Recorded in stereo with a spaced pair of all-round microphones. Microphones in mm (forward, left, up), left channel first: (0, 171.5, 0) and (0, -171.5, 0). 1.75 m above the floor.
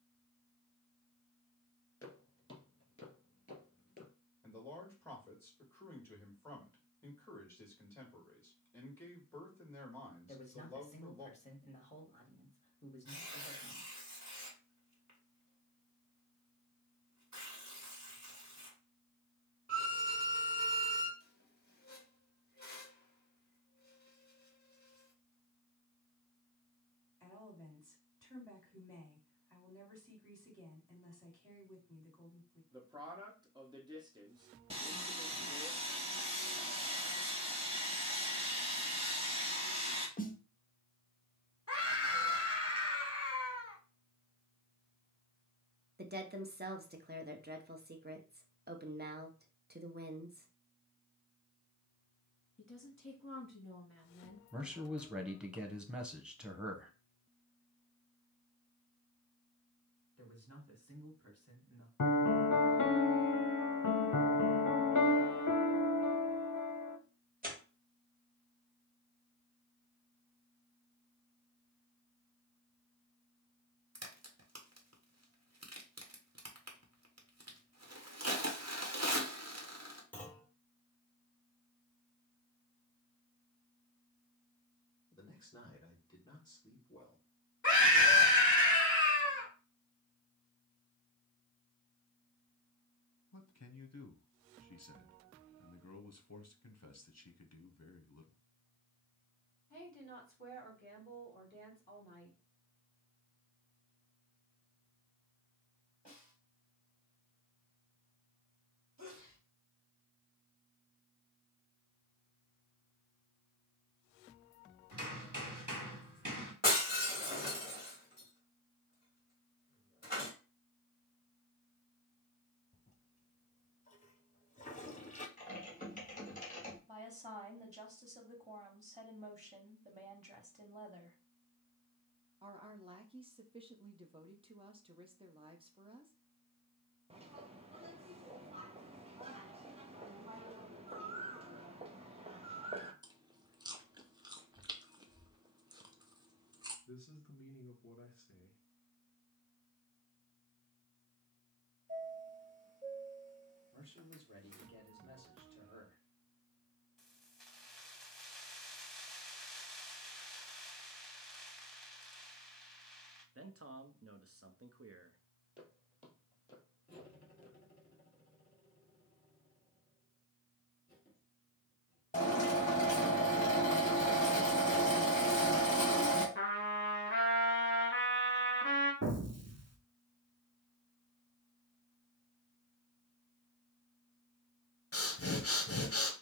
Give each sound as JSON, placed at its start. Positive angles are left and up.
{"t": 2.0, "sound": "footsteps", "side_deg": 10, "distance_m": 1.8}
{"t": 4.4, "sound": "a man speaking", "side_deg": 5, "distance_m": 2.0}
{"t": 10.3, "sound": "a man speaking", "side_deg": 20, "distance_m": 1.7}
{"t": 13.1, "sound": "tearing paper", "side_deg": -60, "distance_m": 1.7}
{"t": 19.7, "sound": "a violin", "side_deg": 20, "distance_m": 1.6}
{"t": 21.2, "sound": "a squeak", "side_deg": 30, "distance_m": 1.5}
{"t": 27.2, "sound": "a woman speaking", "side_deg": 10, "distance_m": 3.5}
{"t": 32.7, "sound": "a man speaking", "side_deg": -15, "distance_m": 1.1}
{"t": 34.7, "sound": "sawing", "side_deg": -20, "distance_m": 1.3}
{"t": 40.2, "sound": "a snare drum", "side_deg": 25, "distance_m": 0.6}
{"t": 41.7, "sound": "a scream", "side_deg": 45, "distance_m": 1.3}
{"t": 46.0, "sound": "a woman speaking", "side_deg": -30, "distance_m": 0.8}
{"t": 52.6, "sound": "a woman speaking", "side_deg": 35, "distance_m": 2.5}
{"t": 54.5, "sound": "a man speaking", "side_deg": -5, "distance_m": 1.0}
{"t": 60.2, "sound": "a man speaking", "side_deg": -50, "distance_m": 1.8}
{"t": 62.0, "sound": "a piano", "side_deg": 70, "distance_m": 0.7}
{"t": 67.4, "sound": "tearing paper", "side_deg": -25, "distance_m": 1.5}
{"t": 74.0, "sound": "a crack", "side_deg": -50, "distance_m": 1.1}
{"t": 80.1, "sound": "a clunk", "side_deg": 5, "distance_m": 2.0}
{"t": 85.1, "sound": "a man speaking", "side_deg": 15, "distance_m": 2.5}
{"t": 87.6, "sound": "a scream", "side_deg": 35, "distance_m": 2.0}
{"t": 93.3, "sound": "a man speaking", "side_deg": 50, "distance_m": 1.0}
{"t": 99.7, "sound": "a woman speaking", "side_deg": 25, "distance_m": 3.0}
{"t": 106.0, "sound": "a snare drum", "side_deg": 25, "distance_m": 3.0}
{"t": 109.0, "sound": "a sneeze", "side_deg": -55, "distance_m": 1.8}
{"t": 114.9, "sound": "hammering", "side_deg": -65, "distance_m": 1.8}
{"t": 116.6, "sound": "breaking glass", "side_deg": 30, "distance_m": 2.5}
{"t": 122.7, "sound": "a toilet flushing", "side_deg": 25, "distance_m": 0.8}
{"t": 125.4, "sound": "typing on a keyboard", "side_deg": 25, "distance_m": 1.7}
{"t": 126.9, "sound": "a woman speaking", "side_deg": -20, "distance_m": 1.5}
{"t": 132.4, "sound": "a woman speaking", "side_deg": -15, "distance_m": 0.8}
{"t": 137.1, "sound": "a bird", "side_deg": -20, "distance_m": 0.7}
{"t": 143.0, "sound": "chewing", "side_deg": -15, "distance_m": 0.7}
{"t": 146.9, "sound": "a man speaking", "side_deg": 40, "distance_m": 2.0}
{"t": 151.9, "sound": "a chime", "side_deg": -25, "distance_m": 0.7}
{"t": 153.7, "sound": "a man speaking", "side_deg": 15, "distance_m": 2.0}
{"t": 157.0, "sound": "keys jangling", "side_deg": 0, "distance_m": 1.0}
{"t": 163.3, "sound": "a man speaking", "side_deg": -45, "distance_m": 0.7}
{"t": 165.6, "sound": "footsteps", "side_deg": -5, "distance_m": 1.8}
{"t": 166.9, "sound": "cutlery clinking", "side_deg": 25, "distance_m": 2.5}
{"t": 172.1, "sound": "a drill", "side_deg": 20, "distance_m": 2.5}
{"t": 176.3, "sound": "a trumpet", "side_deg": 35, "distance_m": 1.8}
{"t": 179.0, "sound": "an explosion", "side_deg": -50, "distance_m": 0.8}
{"t": 184.9, "sound": "breathing", "side_deg": 45, "distance_m": 0.9}